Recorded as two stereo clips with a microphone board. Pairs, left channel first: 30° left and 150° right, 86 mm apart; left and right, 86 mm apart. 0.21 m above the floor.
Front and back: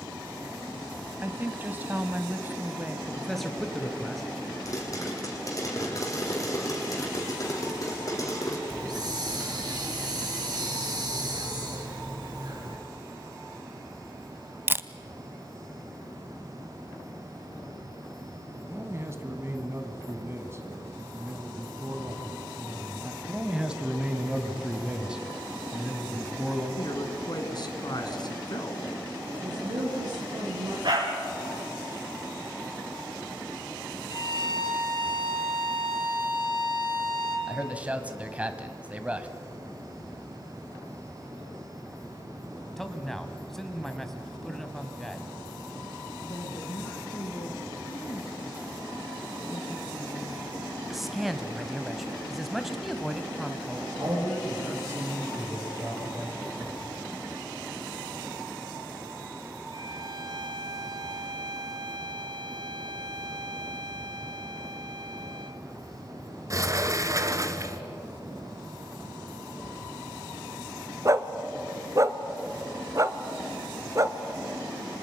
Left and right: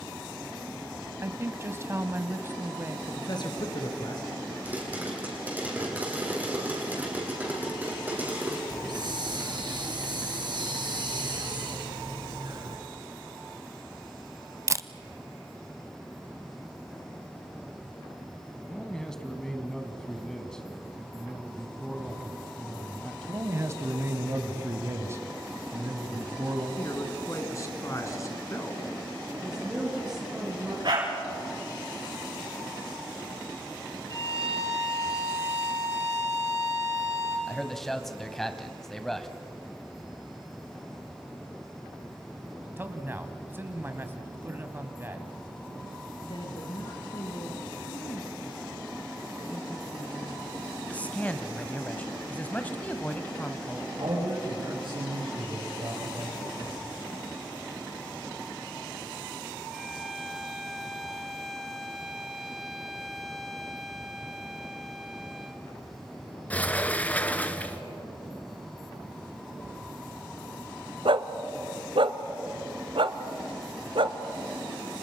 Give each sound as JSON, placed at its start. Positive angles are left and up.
{"t": 1.2, "sound": "a woman speaking", "azimuth_deg": -105, "distance_m": 1.1}
{"t": 3.1, "sound": "a man speaking", "azimuth_deg": 120, "distance_m": 3.0}
{"t": 4.7, "sound": "a pop", "azimuth_deg": -20, "distance_m": 5.0}
{"t": 8.7, "sound": "a hiss", "azimuth_deg": -115, "distance_m": 4.0}
{"t": 14.7, "sound": "a camera shutter", "azimuth_deg": -105, "distance_m": 0.7}
{"t": 18.7, "sound": "a man speaking", "azimuth_deg": 170, "distance_m": 1.7}
{"t": 23.3, "sound": "a man speaking", "azimuth_deg": -80, "distance_m": 1.7}
{"t": 26.8, "sound": "a man speaking", "azimuth_deg": 45, "distance_m": 3.0}
{"t": 29.3, "sound": "a woman speaking", "azimuth_deg": -170, "distance_m": 6.5}
{"t": 30.8, "sound": "a dog barking", "azimuth_deg": -120, "distance_m": 8.5}
{"t": 34.1, "sound": "a violin", "azimuth_deg": 45, "distance_m": 3.0}
{"t": 37.5, "sound": "a man speaking", "azimuth_deg": 170, "distance_m": 1.5}
{"t": 42.8, "sound": "a man speaking", "azimuth_deg": -55, "distance_m": 1.7}
{"t": 46.2, "sound": "a woman speaking", "azimuth_deg": 70, "distance_m": 4.0}
{"t": 50.9, "sound": "a man speaking", "azimuth_deg": 125, "distance_m": 1.1}
{"t": 54.0, "sound": "a man speaking", "azimuth_deg": -115, "distance_m": 7.5}
{"t": 59.7, "sound": "a violin", "azimuth_deg": 180, "distance_m": 1.8}
{"t": 66.5, "sound": "a sliding door", "azimuth_deg": 160, "distance_m": 1.1}
{"t": 71.0, "sound": "a dog barking", "azimuth_deg": -100, "distance_m": 0.9}